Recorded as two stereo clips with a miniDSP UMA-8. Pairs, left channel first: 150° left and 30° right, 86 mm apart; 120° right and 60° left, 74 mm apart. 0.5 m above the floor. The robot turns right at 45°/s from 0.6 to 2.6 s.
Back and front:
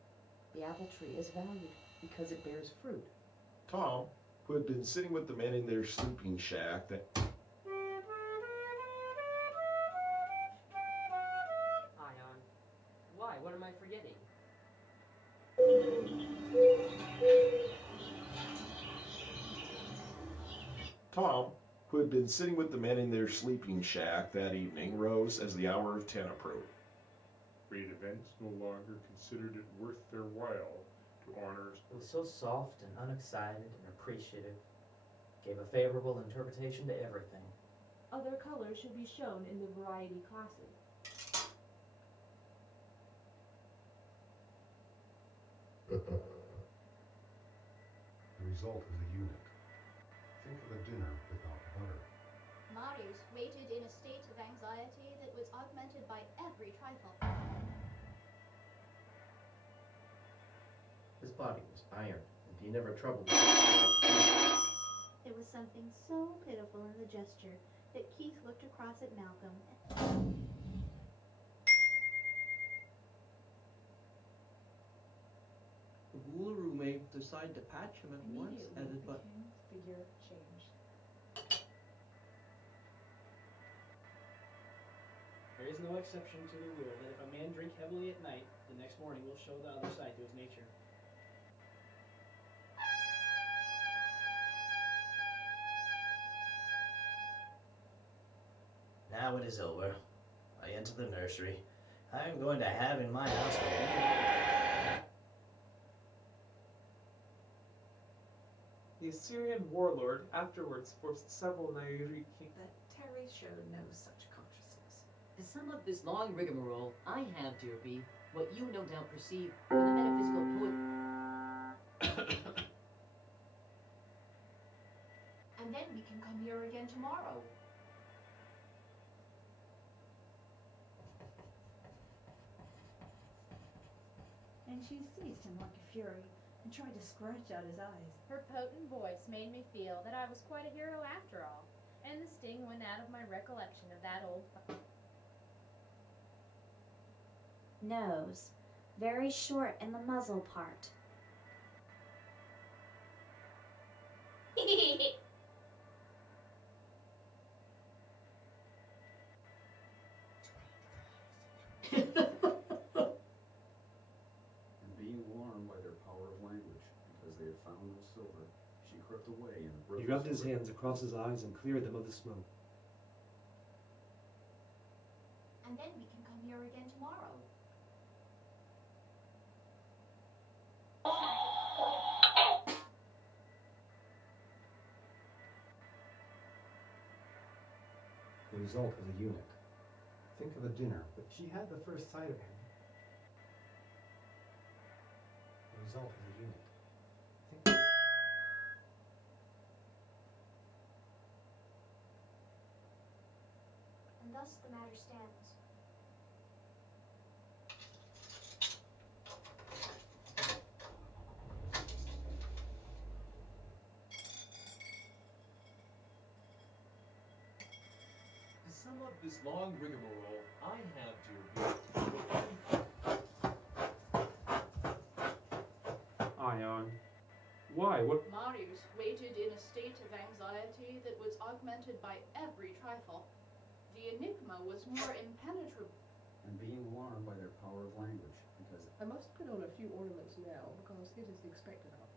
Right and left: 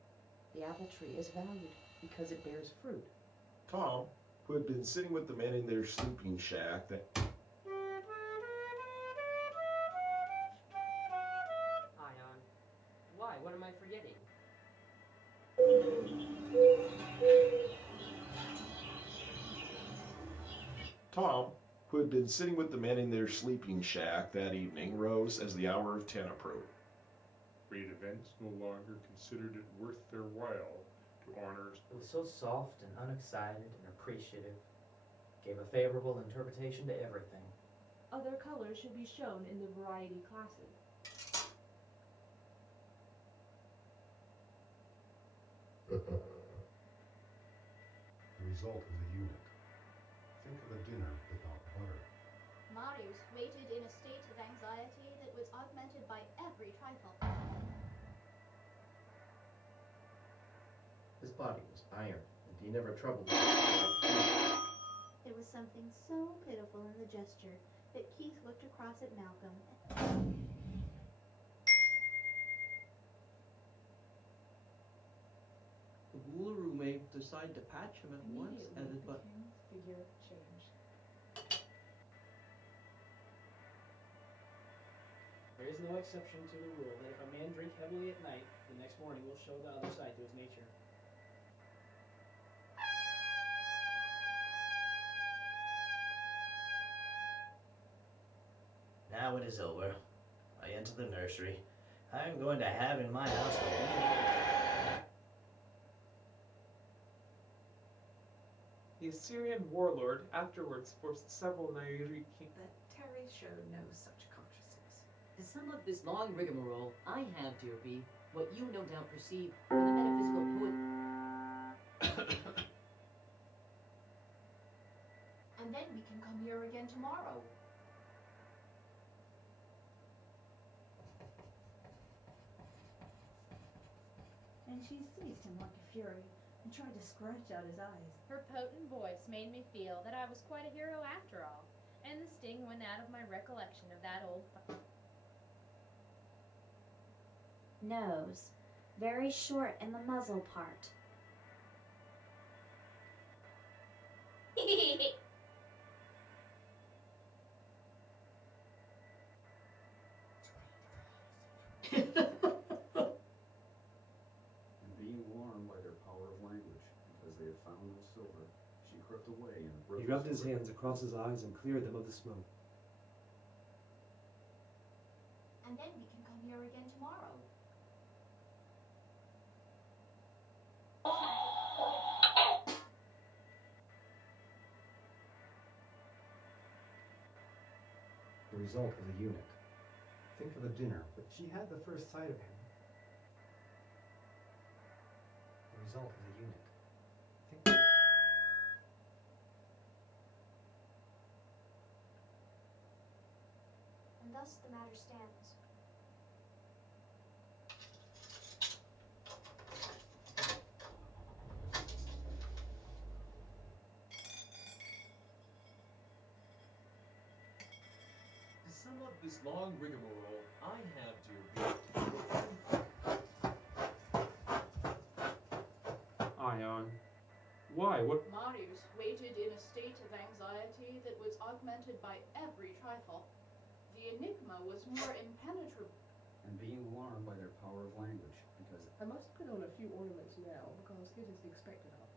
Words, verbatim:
The apple tree is valued because it bears fruit. Tom, who had been sitting with the men in their sleeping shack, that Ion, why? What am I forgetting? Tom, who had been sitting with the men in their sleeping shack that evening, rose as the hour of ten approached. Great events no longer considered it worth their while to honor. It was so soft and unexcited and appreciative. Gave a favorable interpretation to everything. Other colors should be shown in the variety classes. The result is a eunuch. Think of a dinner without butter. Marius waited in a state of anxiety that was augmented by every trifle. His body was iron, and he never troubled himself. There was something so pitiful in the gesture that Keith looked across at Malcolm. The guru may decide to patch him at once, added, but the king's figure changed. There is no exception to the rule that if a man drink heavily at night, the next morning will show the other side to his nature. Now it is over. I enter the nursery. I am going to have in my house what we... The Assyrian warlord afterwards forced several Nairi kings. But Terry showed no such consciousness. To sum up this long rigmarole, I have, dear B, what you no doubt perceive in the metaphysical poet. And then we can come here again tomorrow. And she seized him like a fury and tried to scratch out his eyes. Her potent voice made me feel that I was quite a hero after all, and the sting went out of my recollection of that old nose, very short in the muzzle part. He rubbed his hands across his eyes and cleared them of the smoke. And then we can come here again tomorrow. The result was a eunuch. Think of a dinner, but she had the first sight of him. The result was a eunuch. Think And thus the matter stands. To sum up this long rigmarole, I have, dear B. Ion. Why? What? Marius waited in a state of anxiety that was augmented by every trifle. The enigma was more impenetrable. And being warned by their power of language, because I must put on a few ornaments now, because it is expected of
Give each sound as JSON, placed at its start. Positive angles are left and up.
{"t": 0.5, "sound": "a woman speaking", "azimuth_deg": 110, "distance_m": 0.7}
{"t": 3.7, "sound": "a man speaking", "azimuth_deg": 85, "distance_m": 0.9}
{"t": 6.0, "sound": "an alarm clock", "azimuth_deg": -25, "distance_m": 0.7}
{"t": 7.7, "sound": "a flute", "azimuth_deg": -15, "distance_m": 0.5}
{"t": 12.0, "sound": "a man speaking", "azimuth_deg": -155, "distance_m": 1.2}
{"t": 15.6, "sound": "a bird", "azimuth_deg": 30, "distance_m": 1.4}
{"t": 21.1, "sound": "a man speaking", "azimuth_deg": 180, "distance_m": 0.7}
{"t": 27.7, "sound": "a man speaking", "azimuth_deg": 165, "distance_m": 0.8}
{"t": 31.9, "sound": "a man speaking", "azimuth_deg": 175, "distance_m": 1.5}
{"t": 38.1, "sound": "a woman speaking", "azimuth_deg": 120, "distance_m": 0.9}
{"t": 41.0, "sound": "cutlery clinking", "azimuth_deg": -80, "distance_m": 0.9}
{"t": 45.9, "sound": "laughter", "azimuth_deg": -145, "distance_m": 1.6}
{"t": 48.4, "sound": "a man speaking", "azimuth_deg": -145, "distance_m": 2.0}
{"t": 52.7, "sound": "a woman speaking", "azimuth_deg": -80, "distance_m": 1.4}
{"t": 57.2, "sound": "an explosion", "azimuth_deg": 85, "distance_m": 0.7}
{"t": 61.2, "sound": "a man speaking", "azimuth_deg": -140, "distance_m": 1.6}
{"t": 63.3, "sound": "a phone ringing", "azimuth_deg": -120, "distance_m": 1.1}
{"t": 65.2, "sound": "a woman speaking", "azimuth_deg": -90, "distance_m": 1.3}
{"t": 69.8, "sound": "a gunshot", "azimuth_deg": 170, "distance_m": 0.9}
{"t": 71.7, "sound": "a chime", "azimuth_deg": -140, "distance_m": 2.0}
{"t": 76.1, "sound": "a woman speaking", "azimuth_deg": 15, "distance_m": 0.8}
{"t": 78.2, "sound": "a woman speaking", "azimuth_deg": -135, "distance_m": 1.9}
{"t": 81.4, "sound": "a clink", "azimuth_deg": -170, "distance_m": 0.6}
{"t": 85.6, "sound": "a man speaking", "azimuth_deg": -150, "distance_m": 1.5}
{"t": 89.8, "sound": "a snare drum", "azimuth_deg": -175, "distance_m": 1.1}
{"t": 92.8, "sound": "a trumpet", "azimuth_deg": 140, "distance_m": 0.9}
{"t": 99.1, "sound": "a man speaking", "azimuth_deg": 115, "distance_m": 1.0}
{"t": 103.3, "sound": "a shout", "azimuth_deg": -105, "distance_m": 1.2}
{"t": 109.0, "sound": "a woman speaking", "azimuth_deg": 155, "distance_m": 1.2}
{"t": 112.5, "sound": "a woman speaking", "azimuth_deg": 175, "distance_m": 1.6}
{"t": 115.4, "sound": "a man speaking", "azimuth_deg": 25, "distance_m": 0.9}
{"t": 119.7, "sound": "a piano", "azimuth_deg": -95, "distance_m": 1.3}
{"t": 122.0, "sound": "a cough", "azimuth_deg": -135, "distance_m": 1.4}
{"t": 125.6, "sound": "a woman speaking", "azimuth_deg": -135, "distance_m": 2.0}
{"t": 131.0, "sound": "writing", "azimuth_deg": -155, "distance_m": 1.5}
{"t": 134.7, "sound": "a woman speaking", "azimuth_deg": -115, "distance_m": 1.0}
{"t": 138.3, "sound": "a woman speaking", "azimuth_deg": 175, "distance_m": 0.8}
{"t": 144.7, "sound": "a snare drum", "azimuth_deg": -110, "distance_m": 0.9}
{"t": 147.8, "sound": "a woman speaking", "azimuth_deg": 70, "distance_m": 1.0}
{"t": 154.6, "sound": "a giggle", "azimuth_deg": -170, "distance_m": 2.0}
{"t": 160.4, "sound": "whispering", "azimuth_deg": -110, "distance_m": 1.7}
{"t": 161.8, "sound": "a giggle", "azimuth_deg": -155, "distance_m": 2.5}
{"t": 164.8, "sound": "a man speaking", "azimuth_deg": -95, "distance_m": 1.6}
{"t": 170.0, "sound": "a man speaking", "azimuth_deg": 35, "distance_m": 0.8}
{"t": 175.6, "sound": "a woman speaking", "azimuth_deg": -90, "distance_m": 1.7}
{"t": 181.1, "sound": "a baby crying", "azimuth_deg": -115, "distance_m": 1.3}
{"t": 182.7, "sound": "a snare drum", "azimuth_deg": -100, "distance_m": 0.8}
{"t": 188.5, "sound": "a man speaking", "azimuth_deg": 150, "distance_m": 1.5}
{"t": 191.3, "sound": "a man speaking", "azimuth_deg": -145, "distance_m": 2.5}
{"t": 195.7, "sound": "a man speaking", "azimuth_deg": 155, "distance_m": 2.0}
{"t": 197.7, "sound": "a guitar", "azimuth_deg": -60, "distance_m": 0.7}
{"t": 204.2, "sound": "a woman speaking", "azimuth_deg": -150, "distance_m": 2.5}
{"t": 207.7, "sound": "keys jangling", "azimuth_deg": -150, "distance_m": 2.0}
{"t": 214.1, "sound": "a dropped coin", "azimuth_deg": 150, "distance_m": 1.8}
{"t": 218.6, "sound": "a man speaking", "azimuth_deg": -150, "distance_m": 2.0}
{"t": 221.6, "sound": "running footsteps", "azimuth_deg": -40, "distance_m": 0.6}
{"t": 226.4, "sound": "a man speaking", "azimuth_deg": -55, "distance_m": 0.7}
{"t": 228.2, "sound": "a woman speaking", "azimuth_deg": -115, "distance_m": 1.3}
{"t": 234.9, "sound": "tearing paper", "azimuth_deg": -150, "distance_m": 1.8}
{"t": 236.4, "sound": "a man speaking", "azimuth_deg": 155, "distance_m": 1.6}
{"t": 239.0, "sound": "a woman speaking", "azimuth_deg": -90, "distance_m": 0.8}